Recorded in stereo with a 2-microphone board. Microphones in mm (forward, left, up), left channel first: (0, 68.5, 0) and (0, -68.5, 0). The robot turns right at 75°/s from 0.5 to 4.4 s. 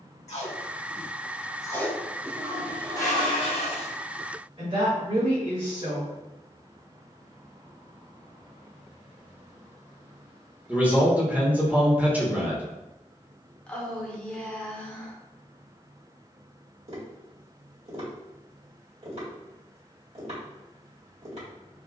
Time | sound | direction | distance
0.3 | tape being pulled | 55° left (ahead or behind) | 0.5 m
2.2 | a toilet flushing | 30° right | 0.7 m
4.6 | a woman speaking | 50° right (ahead or behind) | 1.7 m
10.7 | a man speaking | 10° right (ahead or behind) | 1.0 m
13.7 | a woman speaking | 10° left (ahead or behind) | 0.9 m
16.9 | tapping | 55° right (ahead or behind) | 1.6 m